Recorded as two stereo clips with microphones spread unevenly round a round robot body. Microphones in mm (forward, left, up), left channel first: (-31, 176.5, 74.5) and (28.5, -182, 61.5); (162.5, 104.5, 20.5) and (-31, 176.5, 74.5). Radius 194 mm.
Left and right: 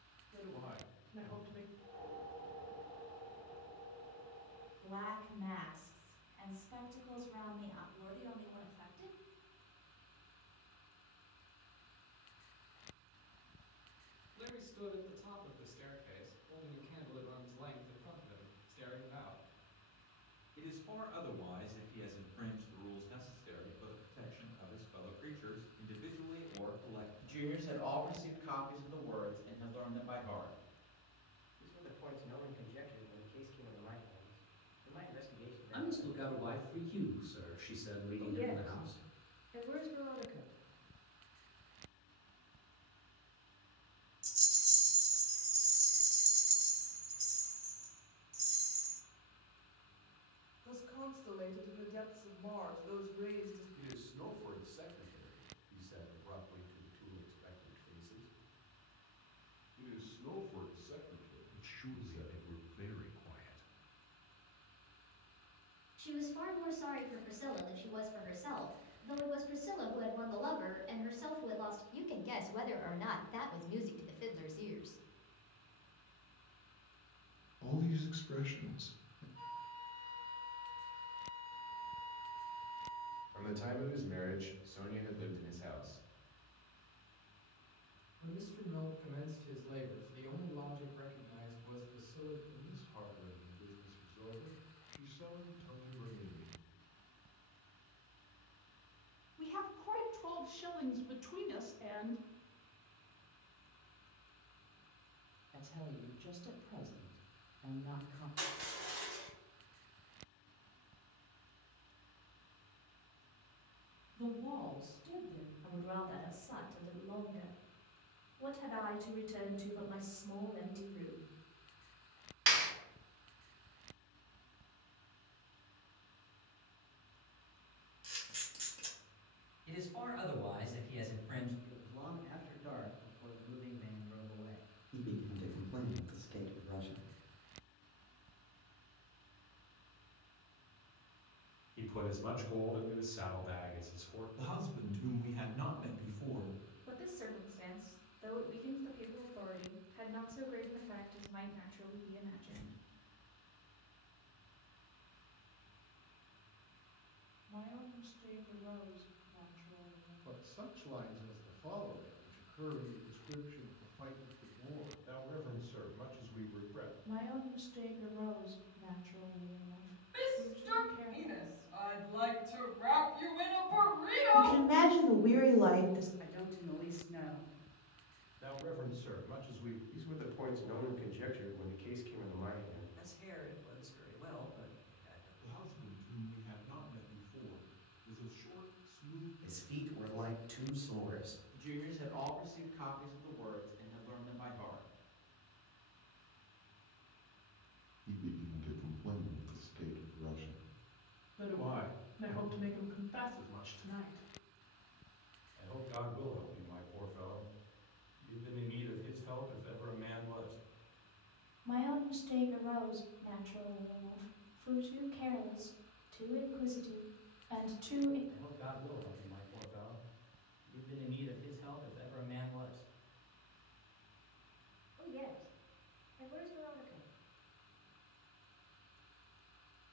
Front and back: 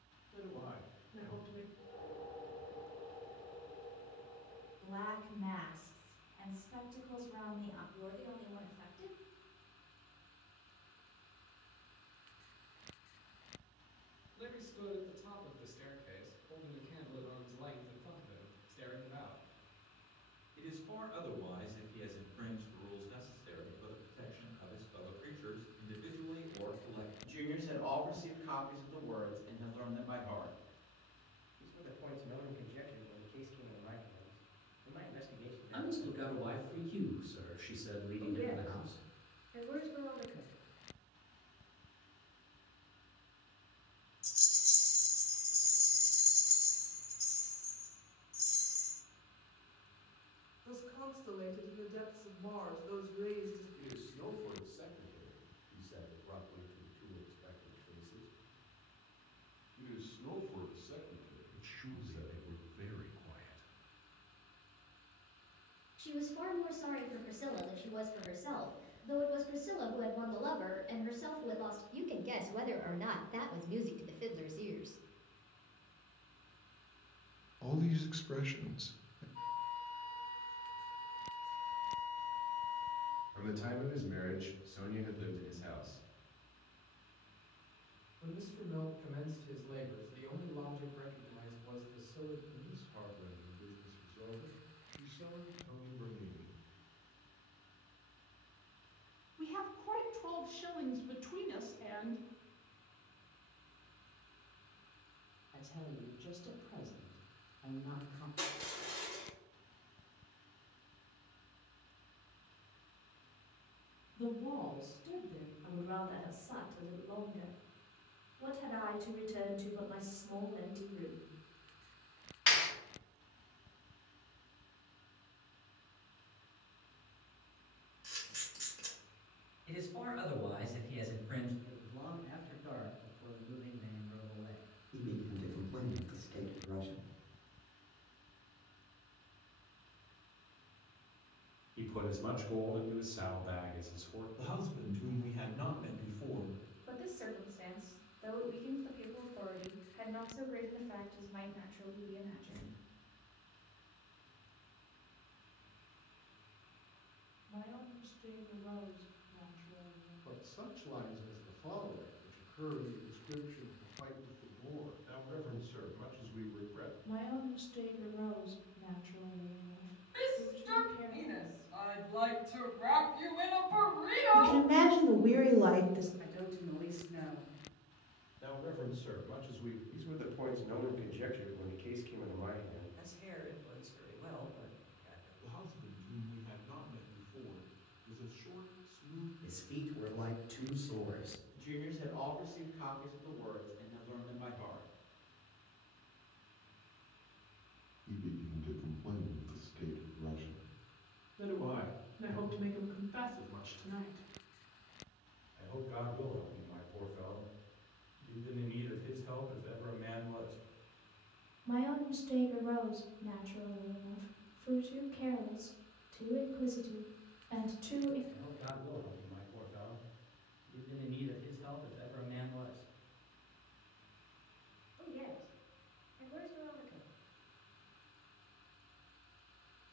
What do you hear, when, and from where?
0.3 s a woman speaking: 70° right, 1.0 m; by 1.7 s 10° left, 0.9 m
1.8 s a whoosh: 35° right, 0.6 m
4.8 s a woman speaking: 85° right, 1.8 m
7.9 s a woman speaking: 90° right, 1.1 m
14.3 s a man speaking: 80° right, 1.7 m
20.6 s a man speaking: 160° right, 1.4 m
27.2 s a woman speaking: 175° right, 1.1 m
31.6 s a man speaking: 115° left, 1.1 m
35.7 s a man speaking: 150° left, 1.2 m
38.2 s a woman speaking: 140° right, 0.5 m
44.2 s a rattle: 30° right, 0.6 m
50.6 s a woman speaking: 165° left, 1.0 m
53.8 s a man speaking: 70° right, 0.8 m
59.8 s a man speaking: 20° left, 0.8 m
61.5 s a man speaking: 145° left, 0.5 m
66.0 s a woman speaking: 85° right, 1.6 m
71.9 s a woman speaking: 95° left, 0.6 m
77.6 s a man speaking: 50° left, 0.6 m
79.3 s a flute: 25° right, 0.9 m
83.3 s a man speaking: 140° right, 1.7 m
88.2 s a man speaking: 95° right, 1.8 m
92.5 s a man speaking: 115° left, 0.8 m
99.4 s a woman speaking: straight ahead, 0.6 m
105.5 s a woman speaking: 40° right, 0.7 m
108.4 s crushing: 115° right, 1.3 m
114.2 s a woman speaking: 10° right, 1.3 m
115.6 s a woman speaking: 170° left, 0.9 m
122.5 s a clap: 95° right, 1.8 m
128.0 s a camera shutter: 155° right, 0.5 m
129.7 s a man speaking: 95° right, 1.9 m
131.6 s a man speaking: 105° right, 1.8 m
134.9 s a man speaking: 145° right, 0.9 m
141.8 s a man speaking: 85° left, 1.2 m
144.4 s a man speaking: 90° right, 0.9 m
146.9 s a woman speaking: 145° right, 1.2 m
152.5 s tearing paper: 80° right, 1.6 m
157.5 s a woman speaking: 145° right, 1.3 m
160.2 s a man speaking: 15° right, 0.5 m
165.1 s a man speaking: 160° right, 1.2 m
167.1 s a woman speaking: 5° right, 0.6 m
170.1 s a shout: 135° right, 1.7 m
174.3 s a woman speaking: 90° left, 0.6 m
176.2 s a man speaking: 175° right, 0.8 m
178.4 s a man speaking: 35° right, 1.0 m
179.9 s a man speaking: 95° left, 0.8 m
183.0 s a man speaking: 165° right, 1.1 m
185.4 s a man speaking: 165° left, 1.0 m
189.4 s a man speaking: 70° right, 0.9 m
191.5 s a woman speaking: 65° right, 1.2 m
198.1 s a man speaking: 85° right, 0.6 m
201.4 s a woman speaking: 175° right, 1.2 m
205.6 s a man speaking: 155° right, 1.9 m
211.7 s a woman speaking: 110° right, 1.6 m
218.3 s a man speaking: 80° right, 1.4 m
225.0 s a woman speaking: 135° right, 0.8 m